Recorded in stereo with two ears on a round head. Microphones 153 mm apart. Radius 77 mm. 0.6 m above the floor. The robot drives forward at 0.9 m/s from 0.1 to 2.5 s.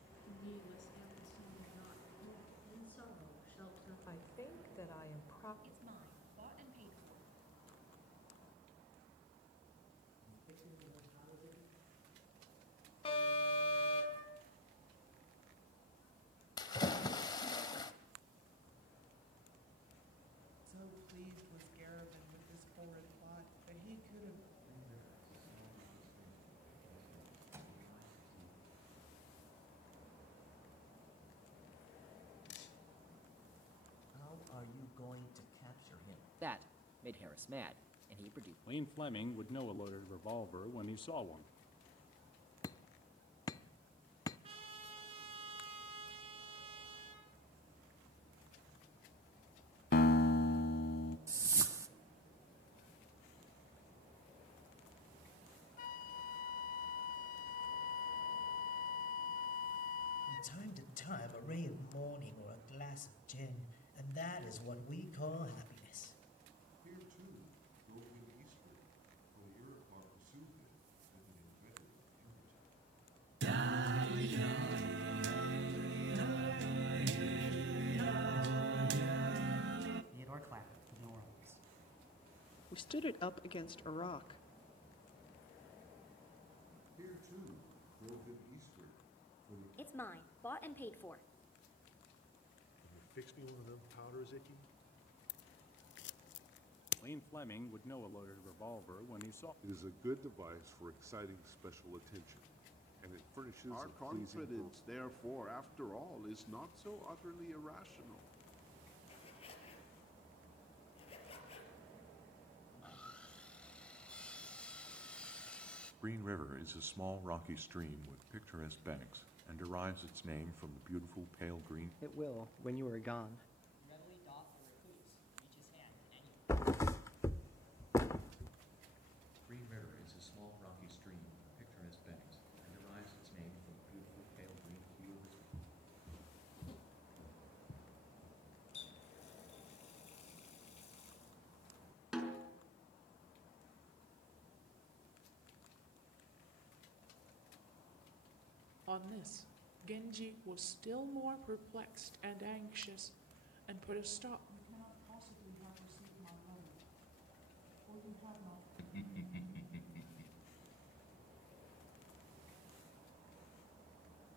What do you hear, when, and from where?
0.3 s a woman speaking: 80° left, 7.5 m; by 2.5 s 70° left (ahead or behind), 8 m
2.6 s a woman speaking: 10° left (ahead or behind), 9.5 m
4.1 s a woman speaking: 15° left (ahead or behind), 2.5 m
5.6 s a woman speaking: 45° right (ahead or behind), 3.5 m
10.2 s a man speaking: 40° right (ahead or behind), 8.5 m
13.1 s an alarm: 35° left (ahead or behind), 4.5 m
16.6 s a splash: 25° left (ahead or behind), 2.0 m
20.7 s a woman speaking: 55° right (ahead or behind), 3.5 m
24.7 s a man speaking: 55° right (ahead or behind), 8 m
27.5 s a microwave: 15° right (ahead or behind), 3.5 m
32.5 s dripping: 70° left (ahead or behind), 2.5 m
34.1 s a man speaking: 20° left (ahead or behind), 2.5 m
36.4 s a man speaking: 10° right (ahead or behind), 0.7 m
38.7 s a man speaking: 30° left (ahead or behind), 0.8 m
42.6 s hammering: 20° left (ahead or behind), 0.6 m
44.4 s a trumpet: 35° right (ahead or behind), 6 m
49.9 s a guitar: 60° left (ahead or behind), 1.2 m
51.3 s a whoosh: 15° right (ahead or behind), 1.2 m
55.8 s a flute: 50° left (ahead or behind), 0.6 m
60.3 s a man speaking: 50° left (ahead or behind), 3 m
66.8 s a man speaking: 50° right (ahead or behind), 6 m
73.4 s singing: 70° right (ahead or behind), 1.0 m
80.1 s a man speaking: 15° right (ahead or behind), 3.5 m
82.7 s a woman speaking: 30° left (ahead or behind), 1.0 m
87.0 s a man speaking: 20° right (ahead or behind), 8 m
89.8 s a woman speaking: 15° left (ahead or behind), 1.7 m
92.8 s a man speaking: 65° left (ahead or behind), 1.5 m
95.3 s scissors: 75° left (ahead or behind), 0.6 m
97.0 s a man speaking: 15° left (ahead or behind), 0.8 m
99.6 s a man speaking: 15° right (ahead or behind), 0.9 m
103.7 s a man speaking: centre (ahead or behind), 1.0 m
109.1 s a zipper: 35° left (ahead or behind), 4.5 m
112.7 s sawing: 5° left (ahead or behind), 1.3 m
116.0 s a man speaking: 15° right (ahead or behind), 1.1 m
122.0 s a man speaking: 10° left (ahead or behind), 0.7 m
123.8 s a man speaking: 35° left (ahead or behind), 4.5 m
126.5 s a thud: 20° left (ahead or behind), 0.7 m
129.5 s a man speaking: centre (ahead or behind), 9 m
135.5 s footsteps: 20° right (ahead or behind), 0.9 m; by 138.4 s 70° left (ahead or behind), 1.4 m
138.7 s a running tap: 40° left (ahead or behind), 4 m
142.1 s a snare drum: 5° right (ahead or behind), 5.5 m
148.9 s a woman speaking: 55° right (ahead or behind), 1.6 m
154.5 s a woman speaking: 30° right (ahead or behind), 4 m
158.8 s laughter: 65° left (ahead or behind), 3 m